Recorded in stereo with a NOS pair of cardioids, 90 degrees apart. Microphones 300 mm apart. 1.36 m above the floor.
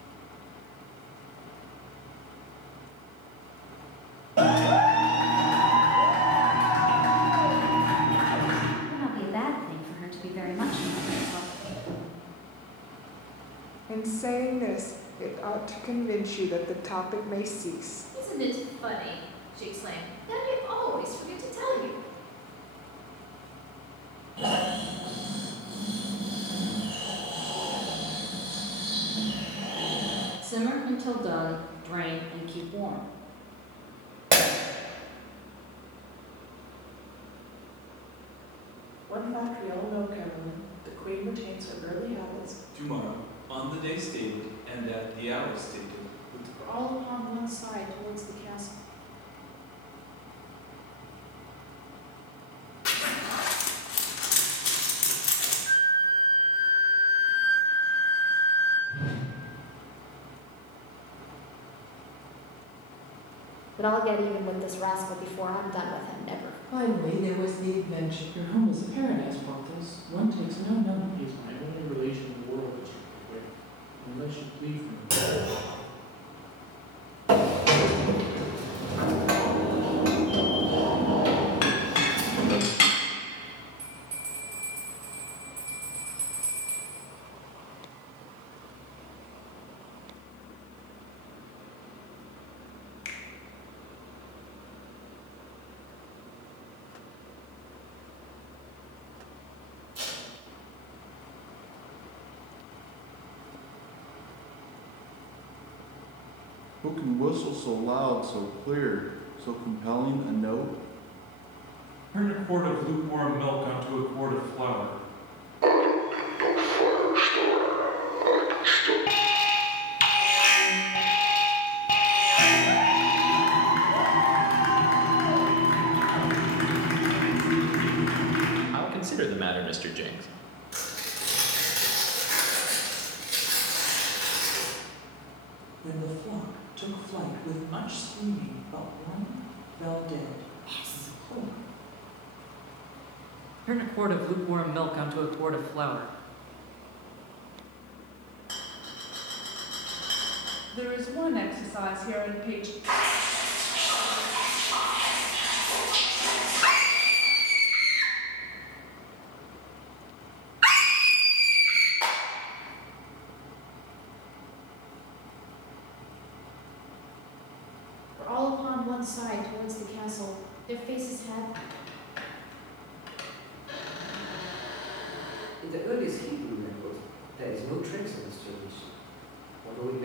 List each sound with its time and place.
4.4 s a clap: 60° right, 1.8 m
8.8 s a woman speaking: 5° left, 1.0 m
10.4 s a drawer: 45° right, 1.9 m
13.9 s a woman speaking: 10° left, 0.6 m
18.1 s a woman speaking: 65° right, 1.3 m
24.4 s snoring: 20° right, 0.9 m
30.4 s a woman speaking: 20° right, 0.8 m
34.3 s breaking glass: 40° right, 1.7 m
39.1 s a woman speaking: 50° right, 1.8 m
42.7 s a man speaking: 65° right, 1.5 m
46.6 s a woman speaking: 30° right, 1.0 m
52.9 s a zipper: 50° left, 0.6 m
55.7 s a flute: 30° right, 0.9 m
58.9 s a whoosh: 5° left, 0.9 m
63.8 s a woman speaking: 20° left, 0.7 m
66.7 s a woman speaking: 15° left, 0.8 m
68.3 s a woman speaking: 45° right, 1.1 m
71.2 s a man speaking: 50° right, 1.7 m
75.1 s a clunk: 70° right, 1.7 m
77.3 s a sliding door: 55° right, 0.8 m
81.6 s a clink: 60° left, 0.9 m
83.8 s a bell: 55° right, 1.9 m
93.0 s a finger snap: 50° left, 0.9 m
100.0 s tape being pulled: 55° right, 1.3 m
106.8 s a man speaking: 40° right, 0.6 m
112.1 s a man speaking: 25° right, 1.4 m
115.6 s laughter: 50° right, 0.6 m
119.1 s an alarm: 25° left, 0.6 m
122.4 s a clap: 45° left, 0.8 m
128.7 s a man speaking: 50° right, 0.5 m
130.7 s tearing paper: 30° right, 1.3 m
135.8 s a woman speaking: 45° right, 1.7 m
140.7 s whispering: 55° right, 0.6 m
143.7 s a man speaking: 65° right, 0.6 m
148.5 s a rattle: 25° right, 1.4 m
150.7 s a woman speaking: 15° right, 1.1 m
152.8 s dripping: 70° right, 1.7 m
156.6 s a scream: 60° left, 0.9 m
160.6 s a scream: 65° right, 1.0 m
162.0 s a clap: 5° right, 0.8 m
168.2 s a woman speaking: 35° right, 1.5 m
171.5 s a squeak: 50° left, 0.9 m
175.6 s a man speaking: 50° right, 1.9 m